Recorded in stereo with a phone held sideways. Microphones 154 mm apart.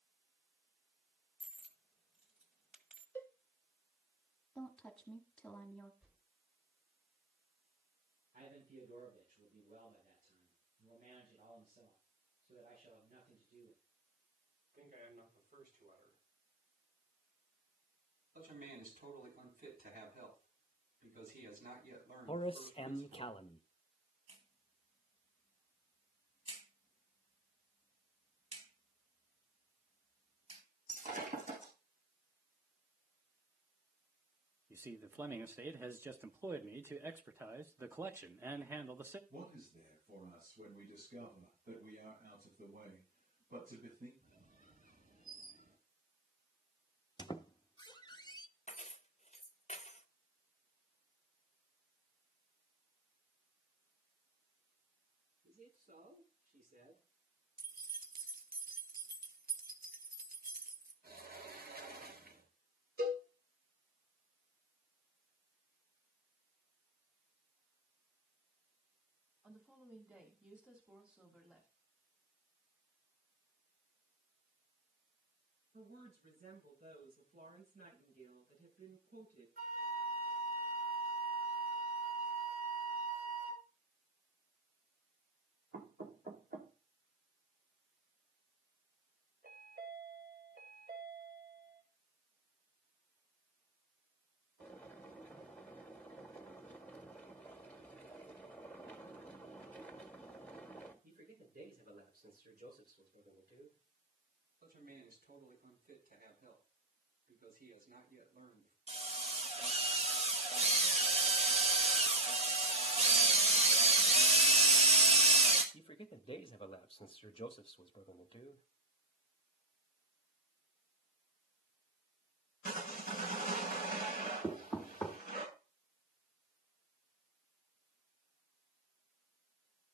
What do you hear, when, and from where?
1.4 s a dropped coin: 5° right (ahead or behind), 1.5 m
3.1 s a cowbell: 15° left (ahead or behind), 0.6 m
4.5 s a woman speaking: 5° left (ahead or behind), 1.8 m
6.0 s a whoosh: 5° right (ahead or behind), 1.2 m
8.3 s a man speaking: 70° right (ahead or behind), 6 m
14.7 s a man speaking: 65° right (ahead or behind), 5.5 m
18.4 s a man speaking: 70° right (ahead or behind), 5 m
22.3 s a man speaking: 35° left (ahead or behind), 0.7 m
24.3 s a clap: 40° right (ahead or behind), 3 m
30.9 s breaking glass: 55° right (ahead or behind), 4.5 m
34.7 s a man speaking: 15° right (ahead or behind), 0.8 m
39.3 s a man speaking: 70° right (ahead or behind), 8 m
44.2 s a squeak: 65° right (ahead or behind), 5.5 m
47.2 s a squeak: 25° left (ahead or behind), 0.5 m
48.7 s keys jangling: 45° left (ahead or behind), 0.6 m
55.4 s a man speaking: 80° right, 9 m
57.6 s keys jangling: 70° right (ahead or behind), 1.1 m
61.0 s a sliding door: 75° right (ahead or behind), 1.3 m
63.0 s a cowbell: 75° right (ahead or behind), 2 m
69.4 s a woman speaking: 5° right (ahead or behind), 2.5 m
75.7 s a woman speaking: 85° right, 7 m
79.6 s a flute: 75° right (ahead or behind), 3 m
85.7 s knocking: 80° right, 1.5 m
89.4 s a chime: 80° right, 1.9 m
94.6 s boiling: 10° left (ahead or behind), 1.7 m
101.0 s a man speaking: 80° right, 9 m
104.6 s a man speaking: 80° right, 6.5 m
108.9 s a drill: 45° right (ahead or behind), 1.3 m
115.7 s a man speaking: 35° left (ahead or behind), 0.9 m
122.7 s sawing: 85° right, 6 m
124.4 s knocking: 10° left (ahead or behind), 0.8 m